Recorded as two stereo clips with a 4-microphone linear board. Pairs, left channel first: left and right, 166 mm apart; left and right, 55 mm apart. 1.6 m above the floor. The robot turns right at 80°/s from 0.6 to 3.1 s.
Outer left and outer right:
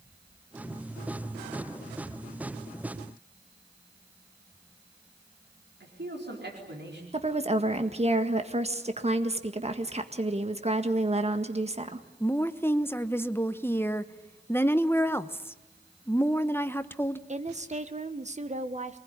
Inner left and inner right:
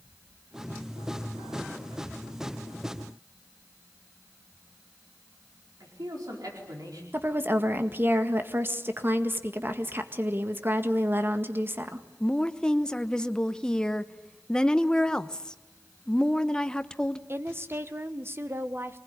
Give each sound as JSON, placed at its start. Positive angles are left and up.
{"t": 5.8, "sound": "a man speaking", "side_deg": -90, "distance_m": 4.5}
{"t": 7.1, "sound": "a woman speaking", "side_deg": -35, "distance_m": 1.8}
{"t": 12.2, "sound": "a woman speaking", "side_deg": 15, "distance_m": 1.0}
{"t": 17.3, "sound": "a woman speaking", "side_deg": -40, "distance_m": 1.4}